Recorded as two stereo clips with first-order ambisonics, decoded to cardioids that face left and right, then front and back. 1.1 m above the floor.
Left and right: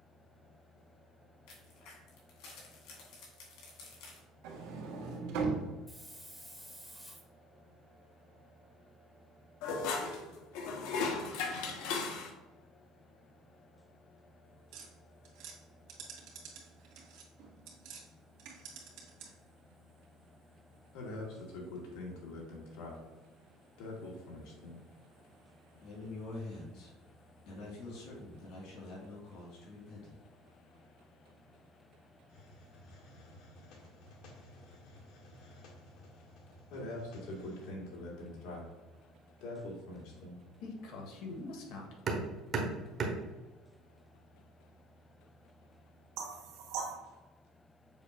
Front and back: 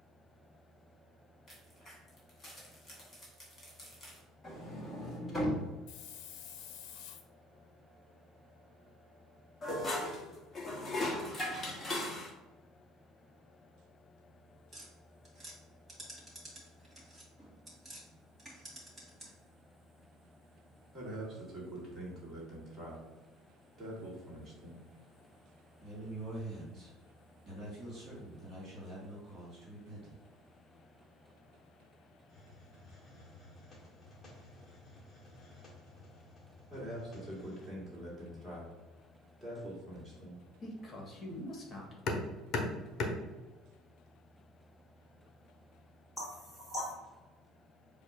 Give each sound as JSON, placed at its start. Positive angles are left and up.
{"t": 1.5, "sound": "a crack", "azimuth_deg": 75, "distance_m": 2.5}
{"t": 4.4, "sound": "a sliding door", "azimuth_deg": -80, "distance_m": 1.7}
{"t": 5.9, "sound": "a hiss", "azimuth_deg": 0, "distance_m": 0.8}
{"t": 9.6, "sound": "dishes clattering", "azimuth_deg": 75, "distance_m": 1.0}
{"t": 14.7, "sound": "tapping", "azimuth_deg": -105, "distance_m": 1.8}
{"t": 20.9, "sound": "a man speaking", "azimuth_deg": 110, "distance_m": 2.0}
{"t": 25.8, "sound": "a man speaking", "azimuth_deg": 120, "distance_m": 2.5}
{"t": 32.3, "sound": "a hiss", "azimuth_deg": 70, "distance_m": 1.3}
{"t": 36.7, "sound": "a man speaking", "azimuth_deg": 95, "distance_m": 2.5}
{"t": 40.6, "sound": "a man speaking", "azimuth_deg": 65, "distance_m": 1.5}
{"t": 42.1, "sound": "hammering", "azimuth_deg": -40, "distance_m": 1.0}
{"t": 46.2, "sound": "knocking", "azimuth_deg": -85, "distance_m": 1.7}